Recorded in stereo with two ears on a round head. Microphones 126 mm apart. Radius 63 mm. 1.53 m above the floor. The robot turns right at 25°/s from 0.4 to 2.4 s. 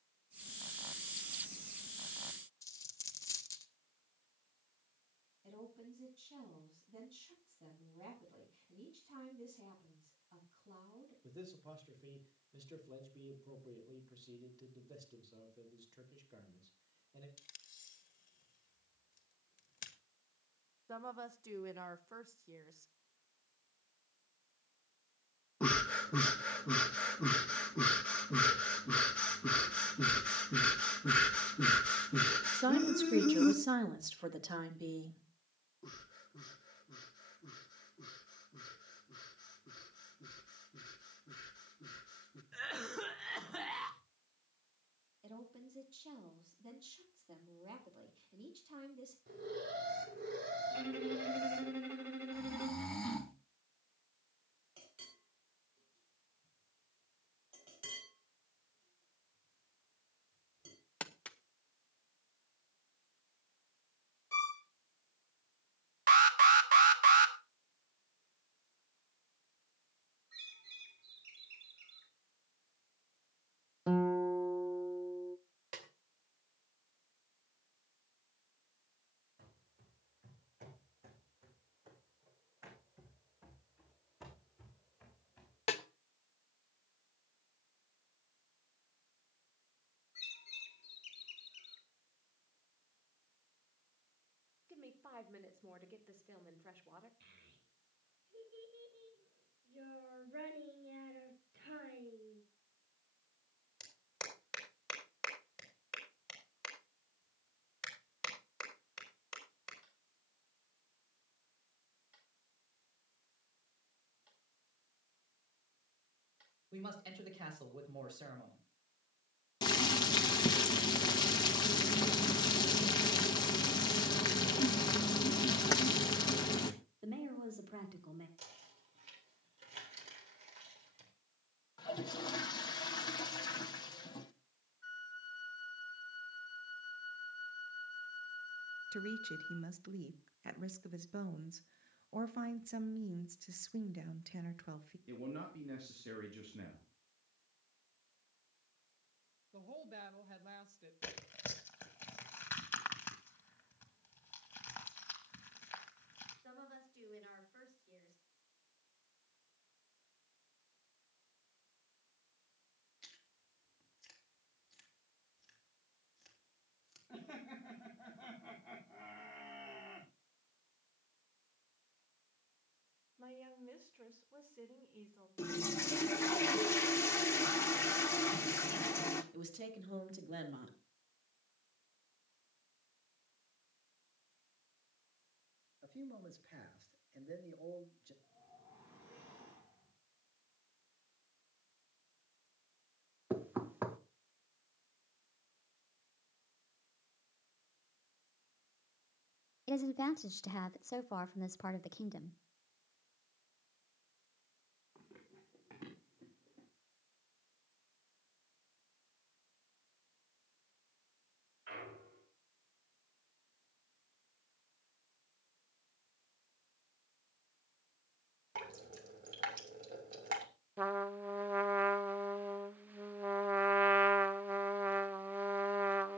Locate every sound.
2.6 s a dropped coin: 25° left (ahead or behind), 1.1 m
5.4 s a woman speaking: 40° right (ahead or behind), 9.5 m
11.2 s a man speaking: 30° right (ahead or behind), 4 m
17.4 s tape being pulled: 60° left (ahead or behind), 1.4 m
20.9 s a woman speaking: 20° right (ahead or behind), 1.0 m
25.6 s breathing: 10° left (ahead or behind), 2 m
32.5 s a woman speaking: 30° right (ahead or behind), 2 m
35.8 s breathing: 30° left (ahead or behind), 1.7 m
42.5 s a cough: 5° right (ahead or behind), 1.3 m
45.2 s a woman speaking: 35° right (ahead or behind), 3 m
49.3 s an alarm: 70° right (ahead or behind), 5 m
50.7 s a violin: 15° right (ahead or behind), 1.6 m
52.3 s snoring: 5° left (ahead or behind), 3.5 m
54.8 s a clink: 40° right (ahead or behind), 5.5 m
61.0 s crumpling: 10° left (ahead or behind), 0.8 m
64.3 s a violin: 20° left (ahead or behind), 1.3 m
66.1 s an alarm: 60° right (ahead or behind), 1.6 m
70.3 s a bird: 80° right, 3.5 m
73.9 s a guitar: 5° right (ahead or behind), 0.6 m
75.7 s a snare drum: 60° right (ahead or behind), 2 m
79.4 s running footsteps: 70° right (ahead or behind), 5 m; by 85.6 s 10° left (ahead or behind), 7 m
85.7 s a snare drum: 45° left (ahead or behind), 1.0 m
90.2 s a bird: 50° left (ahead or behind), 1.3 m
94.7 s a woman speaking: 15° right (ahead or behind), 3 m
97.2 s a child speaking: 80° right, 5 m
103.8 s a clap: 5° left (ahead or behind), 6 m
109.8 s tapping: 10° right (ahead or behind), 9 m
116.7 s a man speaking: 35° right (ahead or behind), 5 m
119.6 s boiling: 30° left (ahead or behind), 1.2 m
125.7 s keys jangling: 25° left (ahead or behind), 0.6 m
127.0 s a woman speaking: 40° right (ahead or behind), 3.5 m
128.4 s knocking: 45° right (ahead or behind), 3.5 m
131.8 s a toilet flushing: 30° left (ahead or behind), 0.8 m
134.8 s a flute: 5° left (ahead or behind), 4.5 m
138.9 s a woman speaking: 70° right (ahead or behind), 1.3 m
145.1 s a man speaking: 85° right, 2.5 m
149.5 s a woman speaking: 60° right (ahead or behind), 1.6 m
151.0 s tearing paper: 15° left (ahead or behind), 1.7 m
156.4 s a woman speaking: 85° right, 5 m
163.0 s chewing: centre (ahead or behind), 3 m
167.1 s laughter: 10° right (ahead or behind), 9.5 m
173.2 s a woman speaking: 15° right (ahead or behind), 3 m
175.4 s a toilet flushing: 20° left (ahead or behind), 1.2 m
179.3 s a woman speaking: 55° right (ahead or behind), 3 m
185.8 s a man speaking: 75° right (ahead or behind), 2.5 m
188.2 s a whoosh: 20° right (ahead or behind), 9 m
193.3 s knocking: 15° right (ahead or behind), 1.0 m
199.7 s a woman speaking: 20° left (ahead or behind), 0.7 m
204.9 s running footsteps: 20° right (ahead or behind), 5.5 m; by 206.7 s 40° right (ahead or behind), 4.5 m
211.7 s a clunk: 70° right (ahead or behind), 4.5 m
218.6 s dripping: 65° right (ahead or behind), 3 m
220.8 s a trumpet: 15° right (ahead or behind), 0.6 m